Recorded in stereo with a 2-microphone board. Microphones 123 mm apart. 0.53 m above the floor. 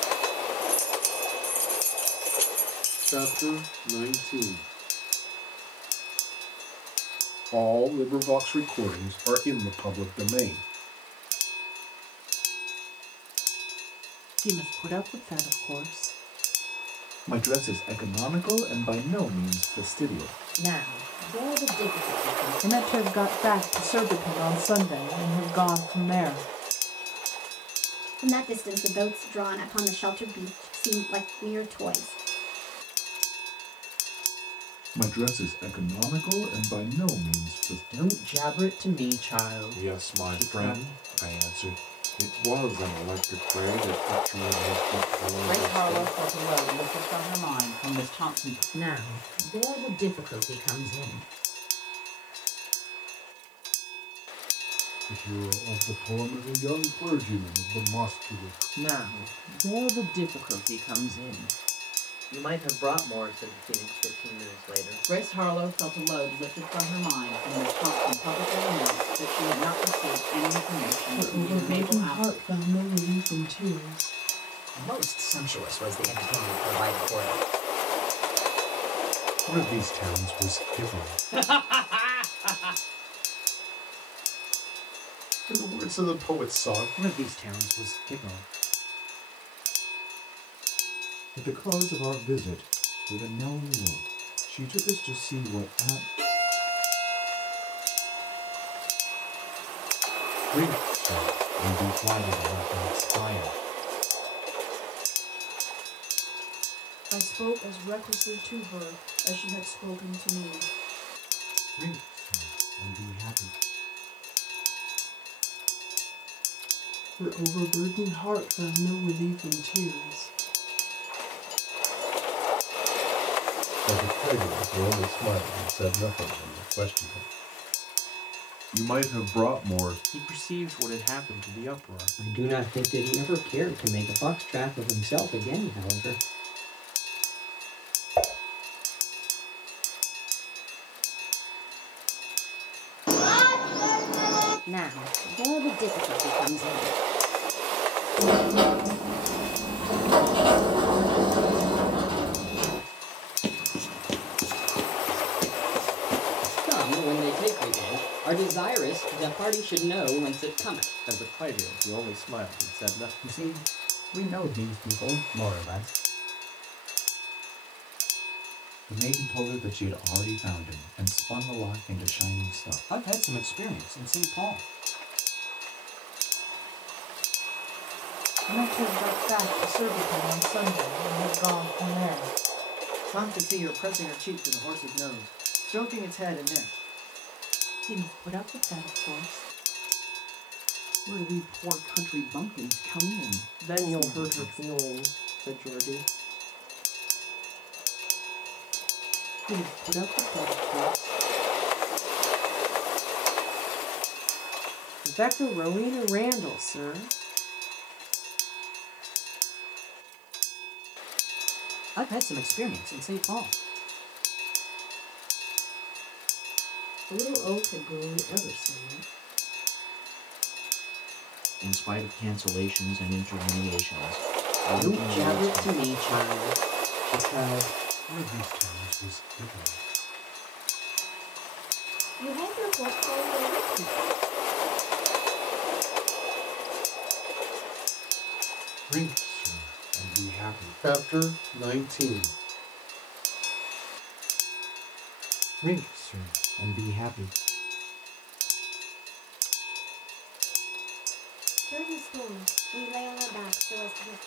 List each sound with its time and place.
0.6 s keys jangling: 15° left (ahead or behind), 0.9 m
3.1 s a man speaking: 15° left (ahead or behind), 1.8 m
7.5 s a man speaking: 15° right (ahead or behind), 0.9 m
14.4 s a woman speaking: 5° left (ahead or behind), 0.9 m
17.3 s a man speaking: 15° left (ahead or behind), 1.5 m
20.6 s a woman speaking: 20° right (ahead or behind), 1.5 m
22.6 s a woman speaking: 20° left (ahead or behind), 0.6 m
28.2 s a woman speaking: centre (ahead or behind), 1.2 m
35.0 s a man speaking: 20° left (ahead or behind), 1.6 m
37.9 s a woman speaking: 5° right (ahead or behind), 1.7 m
39.7 s a man speaking: 35° right (ahead or behind), 1.0 m
45.5 s a woman speaking: 30° left (ahead or behind), 1.2 m
48.7 s a woman speaking: 20° right (ahead or behind), 2 m
55.1 s a man speaking: 15° left (ahead or behind), 1.3 m
58.8 s a woman speaking: 25° right (ahead or behind), 0.7 m
62.3 s a man speaking: 10° left (ahead or behind), 1.4 m
65.1 s a woman speaking: 15° right (ahead or behind), 1.3 m
71.2 s a woman speaking: 35° right (ahead or behind), 1.6 m
74.8 s a man speaking: 25° right (ahead or behind), 1.3 m
79.5 s a man speaking: 20° left (ahead or behind), 0.7 m
81.3 s laughter: centre (ahead or behind), 1.5 m
85.5 s a man speaking: 5° left (ahead or behind), 1.7 m
87.0 s a man speaking: 5° left (ahead or behind), 0.8 m
91.4 s a woman speaking: 40° left (ahead or behind), 1.0 m
96.2 s a violin: 55° right (ahead or behind), 0.7 m
100.5 s a man speaking: 15° left (ahead or behind), 0.8 m
102.0 s a man speaking: 55° right (ahead or behind), 1.2 m
107.1 s a woman speaking: 30° right (ahead or behind), 1.4 m
111.8 s a man speaking: 5° right (ahead or behind), 2 m
117.2 s a woman speaking: 25° left (ahead or behind), 1.6 m
123.9 s a man speaking: 35° left (ahead or behind), 1.0 m
128.7 s a man speaking: 20° right (ahead or behind), 1.0 m
130.1 s a man speaking: centre (ahead or behind), 0.8 m
132.2 s a man speaking: centre (ahead or behind), 1.4 m
138.2 s dishes clattering: 15° right (ahead or behind), 1.6 m
143.1 s a shout: 40° left (ahead or behind), 0.8 m
144.7 s a woman speaking: 20° left (ahead or behind), 0.7 m
148.2 s a sliding door: 40° right (ahead or behind), 0.6 m
153.4 s footsteps: 10° right (ahead or behind), 0.6 m; by 156.6 s 5° left (ahead or behind), 1.6 m
156.7 s a man speaking: 25° left (ahead or behind), 0.7 m
161.1 s a man speaking: centre (ahead or behind), 0.8 m
163.2 s a man speaking: 20° left (ahead or behind), 1.2 m
168.9 s a man speaking: 20° left (ahead or behind), 1.4 m
172.9 s a man speaking: 45° left (ahead or behind), 0.9 m
178.5 s a woman speaking: 35° right (ahead or behind), 1.4 m
183.1 s a man speaking: 15° right (ahead or behind), 1.1 m
187.9 s a woman speaking: 10° right (ahead or behind), 1.3 m
191.1 s a woman speaking: 25° right (ahead or behind), 0.8 m
193.6 s a woman speaking: 5° right (ahead or behind), 0.9 m
199.5 s a woman speaking: 25° left (ahead or behind), 0.7 m
205.1 s a woman speaking: 20° left (ahead or behind), 0.6 m
212.0 s a man speaking: 25° right (ahead or behind), 0.8 m
217.1 s a woman speaking: 10° left (ahead or behind), 1.2 m
221.6 s a man speaking: 10° left (ahead or behind), 1.2 m
224.8 s a woman speaking: 35° right (ahead or behind), 0.9 m
228.1 s a man speaking: 20° left (ahead or behind), 1.3 m
232.2 s a woman speaking: 15° right (ahead or behind), 2 m
238.9 s a man speaking: 10° left (ahead or behind), 1.6 m
240.8 s a man speaking: 25° right (ahead or behind), 1.7 m
245.6 s a man speaking: 50° right (ahead or behind), 1.2 m
251.7 s a woman speaking: centre (ahead or behind), 1.6 m